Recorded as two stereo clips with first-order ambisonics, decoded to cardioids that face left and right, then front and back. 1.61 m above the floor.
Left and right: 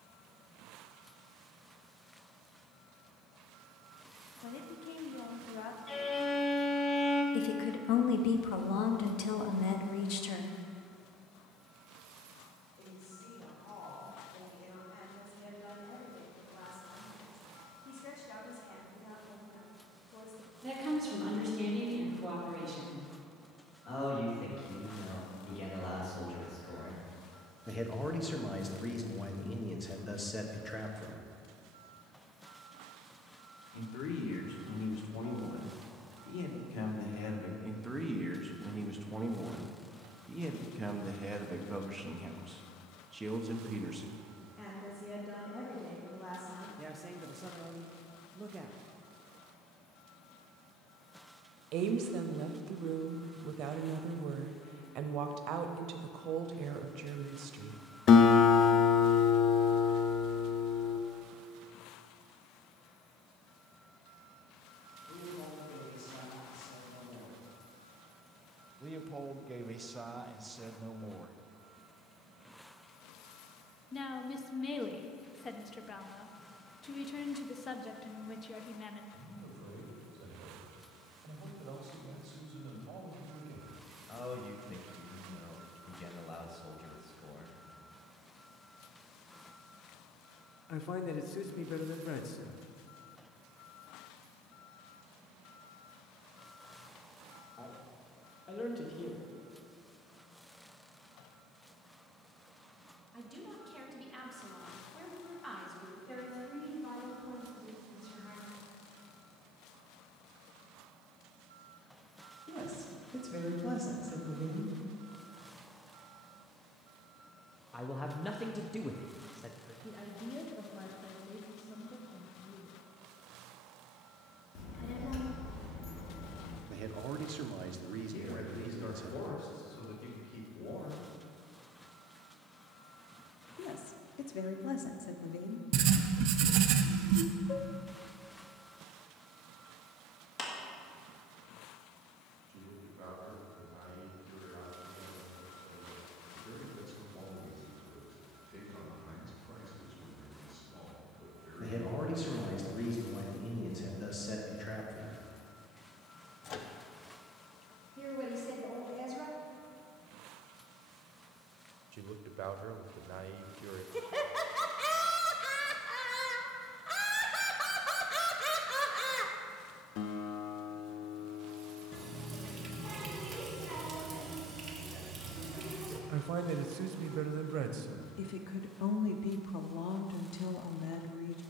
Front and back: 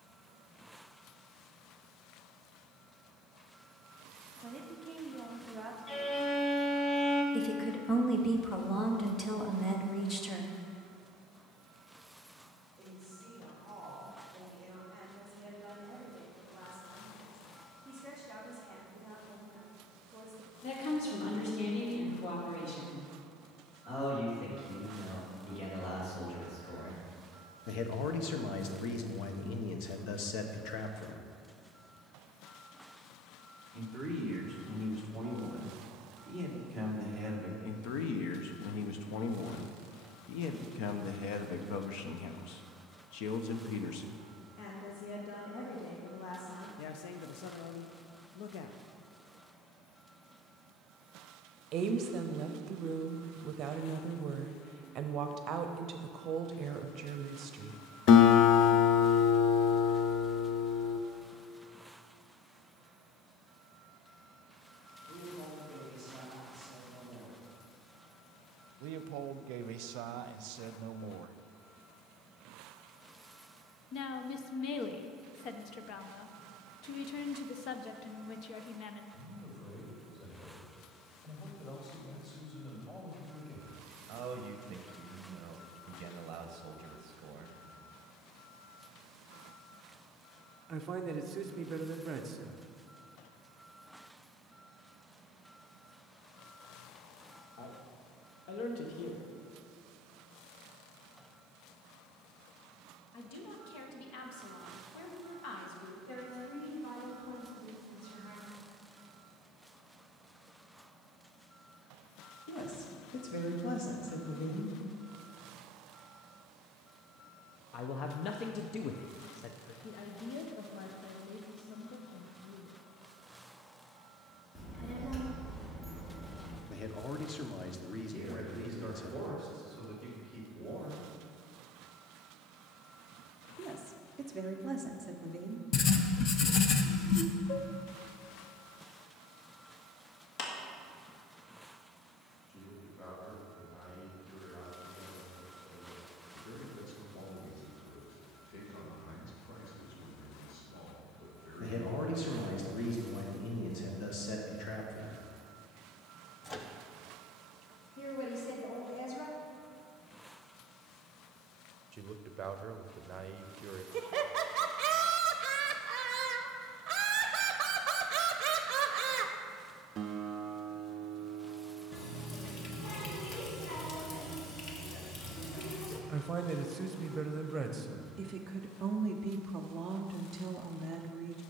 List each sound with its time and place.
4.4 s a woman speaking: 100° left, 0.9 m
5.9 s a violin: 40° left, 0.8 m
7.3 s a woman speaking: 70° left, 1.0 m
12.8 s a woman speaking: 95° left, 3 m
14.9 s a woman speaking: 70° left, 3 m
20.6 s a woman speaking: 5° right, 3.5 m
23.9 s a man speaking: 45° left, 3 m
27.7 s a man speaking: 10° left, 0.9 m
33.7 s a man speaking: 90° left, 1.5 m
37.6 s a man speaking: 10° right, 0.8 m
44.6 s a woman speaking: 15° left, 1.2 m
46.8 s a man speaking: 15° right, 0.5 m
51.7 s a woman speaking: 130° right, 0.6 m
58.1 s a guitar: 35° left, 0.5 m
65.1 s a man speaking: 80° left, 3 m
68.8 s a man speaking: 165° right, 0.5 m
73.9 s a woman speaking: 25° left, 0.7 m
79.1 s a man speaking: 55° right, 3 m
84.1 s a man speaking: 145° left, 0.9 m
90.7 s a man speaking: 125° left, 0.7 m
97.6 s a man speaking: 20° left, 1.3 m
103.1 s a woman speaking: straight ahead, 1.5 m
106.1 s a woman speaking: 30° left, 4 m
112.5 s a woman speaking: 10° left, 2.0 m
117.7 s a man speaking: 5° left, 0.5 m
119.8 s a woman speaking: 5° left, 0.8 m
124.5 s a child speaking: 85° left, 1.1 m
126.7 s a man speaking: 60° right, 0.7 m
128.1 s a man speaking: 85° left, 1.8 m
133.6 s a woman speaking: 100° left, 0.8 m
135.7 s writing: 55° right, 0.6 m
137.5 s dishes clattering: 35° left, 0.8 m
140.4 s a clap: 30° left, 1.6 m
142.5 s a man speaking: 75° right, 2.5 m
146.3 s a man speaking: 15° left, 2 m
151.6 s a man speaking: 25° left, 1.3 m
156.4 s a microwave: 65° left, 0.6 m
158.0 s a woman speaking: 10° left, 2.5 m
161.9 s a man speaking: 120° right, 0.6 m
163.9 s laughter: straight behind, 0.7 m
169.9 s a guitar: 120° left, 0.5 m
171.9 s a running tap: 30° right, 1.0 m
176.1 s a man speaking: 105° right, 0.8 m
178.2 s a woman speaking: 110° left, 0.5 m